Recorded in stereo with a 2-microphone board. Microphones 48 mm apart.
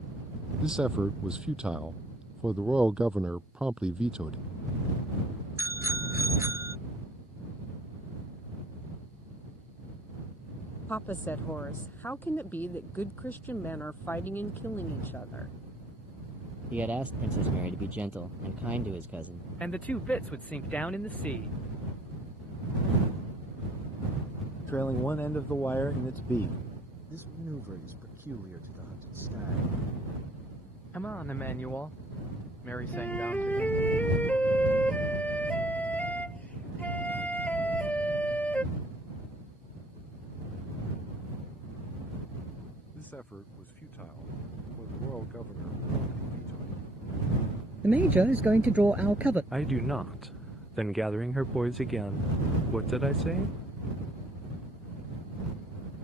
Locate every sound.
0.6 s a man speaking: 20° right (ahead or behind)
5.6 s a bicycle bell: 65° right (ahead or behind)
10.9 s a woman speaking: 40° left (ahead or behind)
16.7 s a man speaking: 35° right (ahead or behind)
19.6 s a man speaking: 25° left (ahead or behind)
24.7 s a man speaking: 45° left (ahead or behind)
27.1 s a man speaking: 45° right (ahead or behind)
30.9 s a man speaking: 40° left (ahead or behind)
32.9 s a flute: 30° left (ahead or behind)
43.0 s a man speaking: 35° left (ahead or behind)
47.8 s a man speaking: 30° right (ahead or behind)
49.5 s a man speaking: 5° right (ahead or behind)